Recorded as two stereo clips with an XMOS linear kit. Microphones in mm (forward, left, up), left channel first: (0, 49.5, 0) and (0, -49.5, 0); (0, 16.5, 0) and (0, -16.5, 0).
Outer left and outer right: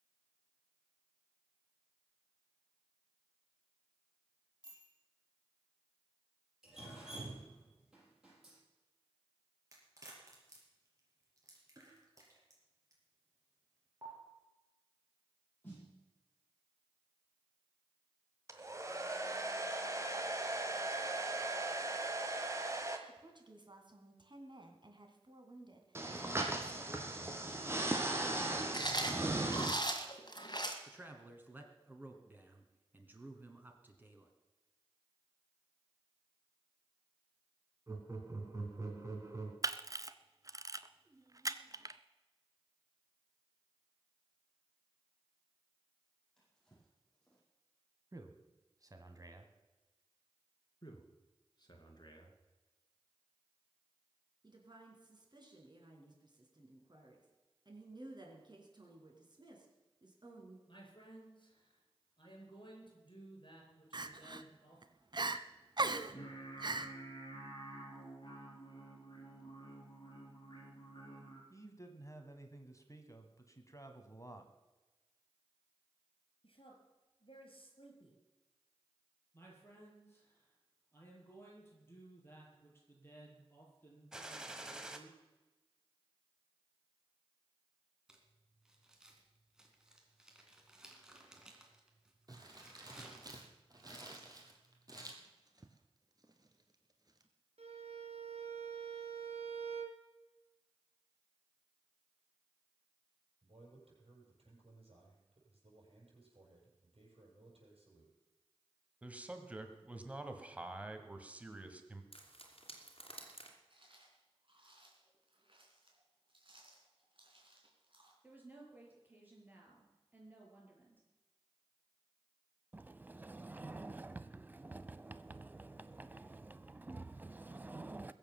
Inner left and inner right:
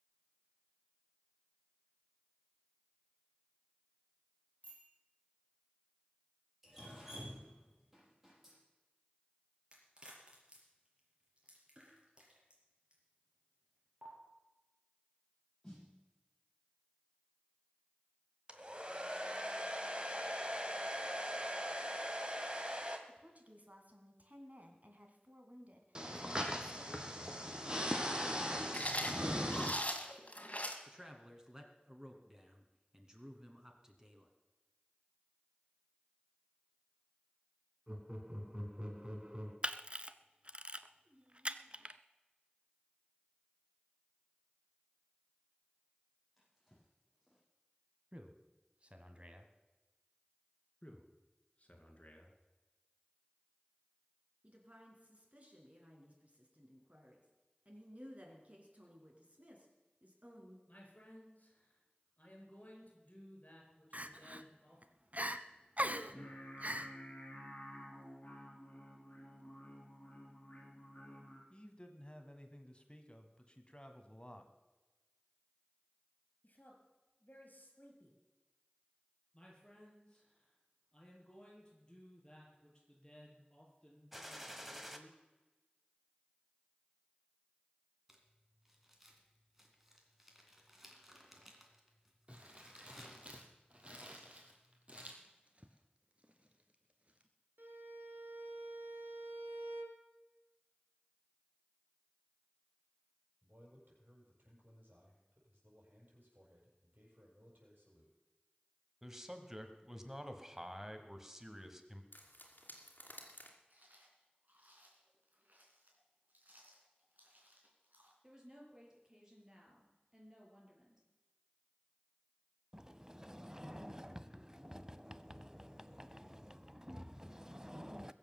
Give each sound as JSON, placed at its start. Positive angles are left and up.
{"t": 4.6, "sound": "a bicycle bell", "side_deg": 40, "distance_m": 5.5}
{"t": 6.6, "sound": "dripping", "side_deg": -5, "distance_m": 7.0}
{"t": 9.7, "sound": "a crack", "side_deg": -30, "distance_m": 4.5}
{"t": 15.6, "sound": "a snare drum", "side_deg": 20, "distance_m": 9.5}
{"t": 18.5, "sound": "a hair dryer", "side_deg": -30, "distance_m": 1.5}
{"t": 23.1, "sound": "a woman speaking", "side_deg": -50, "distance_m": 2.5}
{"t": 25.9, "sound": "breathing", "side_deg": -25, "distance_m": 1.8}
{"t": 28.7, "sound": "chewing", "side_deg": 45, "distance_m": 1.8}
{"t": 30.9, "sound": "a man speaking", "side_deg": -20, "distance_m": 2.0}
{"t": 37.9, "sound": "laughter", "side_deg": -30, "distance_m": 2.0}
{"t": 39.6, "sound": "a camera shutter", "side_deg": -35, "distance_m": 0.6}
{"t": 46.4, "sound": "a drawer", "side_deg": 5, "distance_m": 7.0}
{"t": 48.1, "sound": "a man speaking", "side_deg": -35, "distance_m": 1.6}
{"t": 50.8, "sound": "a man speaking", "side_deg": 40, "distance_m": 3.0}
{"t": 54.4, "sound": "a woman speaking", "side_deg": -45, "distance_m": 4.0}
{"t": 60.7, "sound": "a man speaking", "side_deg": 50, "distance_m": 5.0}
{"t": 63.9, "sound": "crying", "side_deg": -45, "distance_m": 0.7}
{"t": 66.0, "sound": "singing", "side_deg": 45, "distance_m": 4.5}
{"t": 71.5, "sound": "a man speaking", "side_deg": 30, "distance_m": 1.7}
{"t": 76.4, "sound": "a woman speaking", "side_deg": 60, "distance_m": 4.0}
{"t": 79.3, "sound": "a man speaking", "side_deg": 25, "distance_m": 5.0}
{"t": 84.1, "sound": "a gunshot", "side_deg": -5, "distance_m": 1.3}
{"t": 88.1, "sound": "crumpling", "side_deg": -5, "distance_m": 2.5}
{"t": 92.3, "sound": "crumpling", "side_deg": -40, "distance_m": 2.5}
{"t": 95.2, "sound": "a drawer", "side_deg": -40, "distance_m": 1.6}
{"t": 97.6, "sound": "a violin", "side_deg": -85, "distance_m": 2.0}
{"t": 103.4, "sound": "a man speaking", "side_deg": -70, "distance_m": 8.0}
{"t": 109.0, "sound": "a man speaking", "side_deg": -15, "distance_m": 1.5}
{"t": 112.1, "sound": "frying", "side_deg": 65, "distance_m": 2.5}
{"t": 113.7, "sound": "chewing", "side_deg": -55, "distance_m": 3.5}
{"t": 118.2, "sound": "a woman speaking", "side_deg": -15, "distance_m": 5.0}
{"t": 122.7, "sound": "a sliding door", "side_deg": -20, "distance_m": 0.5}